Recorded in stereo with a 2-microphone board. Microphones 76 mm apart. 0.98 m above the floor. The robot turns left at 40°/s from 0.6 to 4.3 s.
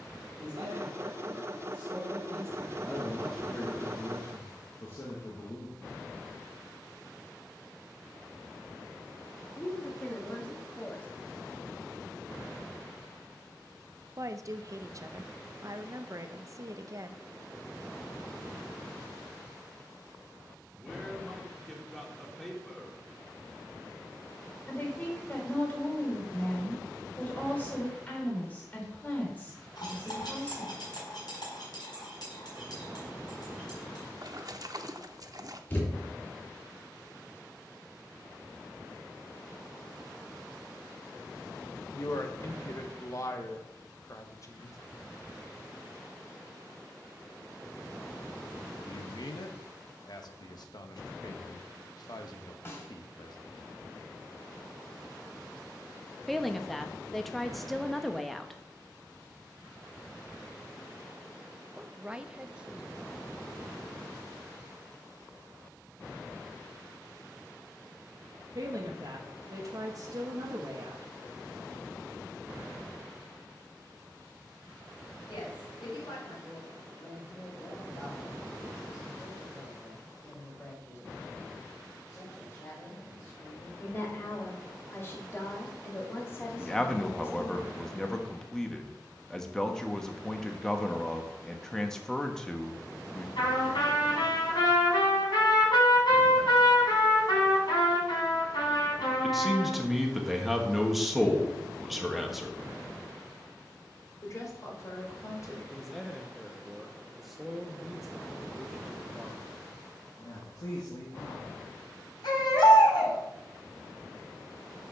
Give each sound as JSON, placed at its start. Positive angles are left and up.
{"t": 0.4, "sound": "a man speaking", "azimuth_deg": -110, "distance_m": 4.5}
{"t": 2.8, "sound": "a man speaking", "azimuth_deg": -165, "distance_m": 1.5}
{"t": 9.6, "sound": "a woman speaking", "side_deg": 20, "distance_m": 1.7}
{"t": 14.2, "sound": "a woman speaking", "side_deg": -45, "distance_m": 0.6}
{"t": 20.7, "sound": "a man speaking", "side_deg": 5, "distance_m": 2.0}
{"t": 24.7, "sound": "a woman speaking", "side_deg": 25, "distance_m": 3.0}
{"t": 29.8, "sound": "cutlery clinking", "side_deg": 65, "distance_m": 4.5}
{"t": 34.2, "sound": "a splash", "side_deg": -55, "distance_m": 0.7}
{"t": 35.7, "sound": "a thud", "side_deg": 25, "distance_m": 4.0}
{"t": 41.9, "sound": "a man speaking", "side_deg": 45, "distance_m": 1.0}
{"t": 48.8, "sound": "a man speaking", "side_deg": 60, "distance_m": 1.1}
{"t": 52.6, "sound": "a snare drum", "side_deg": 35, "distance_m": 2.5}
{"t": 56.3, "sound": "a woman speaking", "side_deg": 0, "distance_m": 0.8}
{"t": 61.8, "sound": "a woman speaking", "side_deg": -15, "distance_m": 0.6}
{"t": 68.5, "sound": "a woman speaking", "side_deg": -50, "distance_m": 1.2}
{"t": 75.3, "sound": "a woman speaking", "side_deg": 75, "distance_m": 4.0}
{"t": 76.9, "sound": "a man speaking", "side_deg": 30, "distance_m": 3.5}
{"t": 83.8, "sound": "a woman speaking", "side_deg": 30, "distance_m": 2.5}
{"t": 86.6, "sound": "a man speaking", "side_deg": 5, "distance_m": 1.0}
{"t": 93.4, "sound": "a trumpet", "side_deg": 75, "distance_m": 4.5}
{"t": 99.2, "sound": "a man speaking", "side_deg": 0, "distance_m": 1.4}
{"t": 104.2, "sound": "a woman speaking", "side_deg": 45, "distance_m": 3.0}
{"t": 105.7, "sound": "a man speaking", "side_deg": 0, "distance_m": 0.8}
{"t": 110.2, "sound": "a man speaking", "side_deg": 60, "distance_m": 1.8}
{"t": 112.2, "sound": "a baby crying", "side_deg": 80, "distance_m": 5.0}